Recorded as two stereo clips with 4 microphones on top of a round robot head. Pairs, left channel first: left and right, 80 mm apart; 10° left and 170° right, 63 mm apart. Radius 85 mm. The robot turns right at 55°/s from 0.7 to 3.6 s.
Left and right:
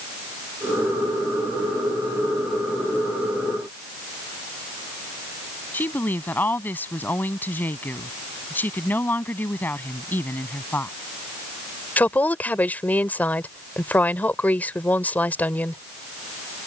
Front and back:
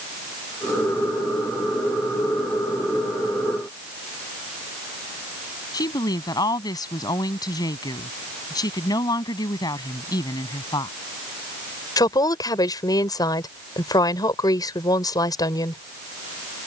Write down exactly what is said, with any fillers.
She believed that all this was owing to Jaegu. She could no longer do without him, even in her thoughts. Chop all the cabbage from the inside and fry in hot grease with one sliced onion.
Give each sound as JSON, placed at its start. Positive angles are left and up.
{"t": 5.7, "sound": "a woman speaking", "azimuth_deg": 25}
{"t": 12.0, "sound": "a woman speaking", "azimuth_deg": 20}